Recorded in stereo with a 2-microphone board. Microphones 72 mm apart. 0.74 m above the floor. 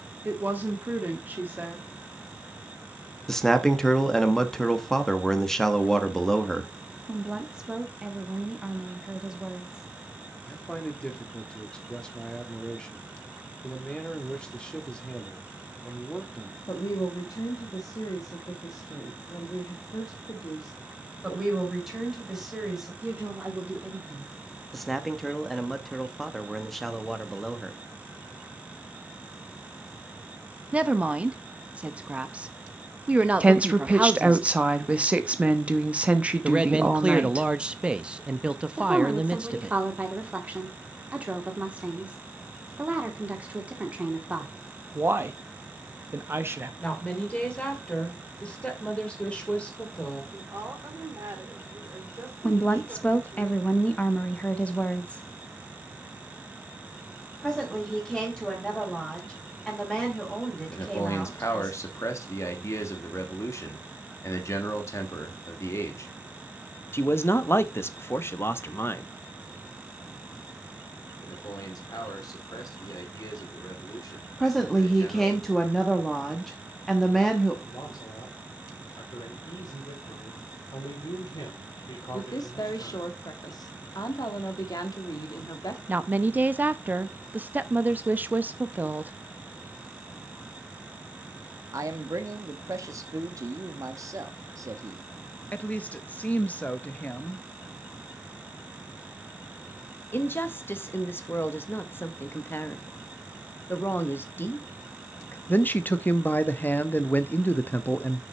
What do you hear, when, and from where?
0.2 s a woman speaking: 25° right (ahead or behind), 1.1 m
3.3 s a man speaking: 5° left (ahead or behind), 0.9 m
7.1 s a woman speaking: 10° right (ahead or behind), 0.8 m
10.5 s a man speaking: 10° left (ahead or behind), 1.4 m
16.7 s a woman speaking: 55° left (ahead or behind), 1.1 m
21.2 s a woman speaking: 5° right (ahead or behind), 4 m
23.0 s a woman speaking: 15° right (ahead or behind), 1.7 m
24.7 s a man speaking: centre (ahead or behind), 1.0 m
30.7 s a woman speaking: 15° right (ahead or behind), 0.6 m
33.4 s a woman speaking: 20° right (ahead or behind), 0.8 m
36.4 s a man speaking: 15° right (ahead or behind), 0.5 m
38.8 s a woman speaking: 20° right (ahead or behind), 1.7 m
45.0 s a man speaking: 30° right (ahead or behind), 0.8 m
46.8 s a woman speaking: 15° left (ahead or behind), 2.5 m
50.3 s a woman speaking: 40° right (ahead or behind), 2 m
52.4 s a woman speaking: 20° left (ahead or behind), 0.9 m
57.4 s a woman speaking: 5° left (ahead or behind), 3 m
60.7 s a man speaking: 40° left (ahead or behind), 1.5 m
66.9 s a man speaking: 35° left (ahead or behind), 0.6 m
71.2 s a man speaking: 55° left (ahead or behind), 2.5 m
74.4 s a woman speaking: 5° left (ahead or behind), 0.9 m
77.7 s a man speaking: 70° left (ahead or behind), 2.5 m
82.1 s a woman speaking: 60° left (ahead or behind), 1.4 m
85.9 s a woman speaking: 25° right (ahead or behind), 0.5 m
91.7 s a man speaking: 45° right (ahead or behind), 0.9 m
95.5 s a woman speaking: 20° left (ahead or behind), 0.6 m
100.1 s a woman speaking: 30° left (ahead or behind), 0.6 m
105.5 s a man speaking: 25° left (ahead or behind), 0.6 m